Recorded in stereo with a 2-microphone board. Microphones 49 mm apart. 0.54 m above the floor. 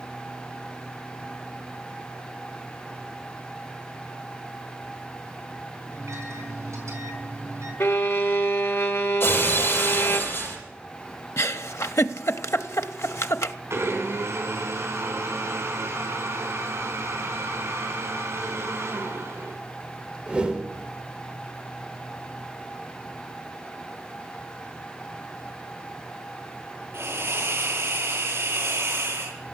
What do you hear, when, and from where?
5.9 s a microwave: 75° right (ahead or behind), 4.5 m
7.8 s a violin: 65° left (ahead or behind), 1.3 m
9.2 s breaking glass: 50° left (ahead or behind), 7 m
11.4 s a giggle: 75° left (ahead or behind), 0.6 m
13.7 s a blender: 65° right (ahead or behind), 4.5 m
20.3 s a whoosh: 20° right (ahead or behind), 2 m
26.9 s a hiss: 55° right (ahead or behind), 9.5 m